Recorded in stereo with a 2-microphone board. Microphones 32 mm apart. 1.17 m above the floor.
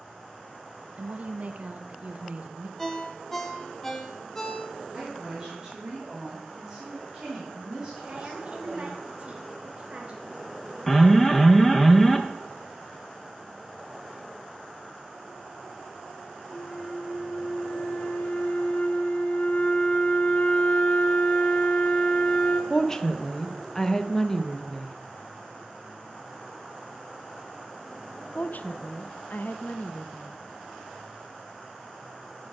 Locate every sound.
1.0 s a woman speaking: 40° right (ahead or behind), 0.7 m
2.8 s a ringtone: 10° left (ahead or behind), 0.9 m
4.9 s a woman speaking: 30° right (ahead or behind), 2 m
8.1 s a woman speaking: 40° right (ahead or behind), 1.6 m
10.9 s an alarm: 10° left (ahead or behind), 0.6 m
16.5 s a flute: 45° left (ahead or behind), 0.8 m
22.7 s a woman speaking: 15° left (ahead or behind), 0.6 m
28.4 s a woman speaking: 60° left (ahead or behind), 0.5 m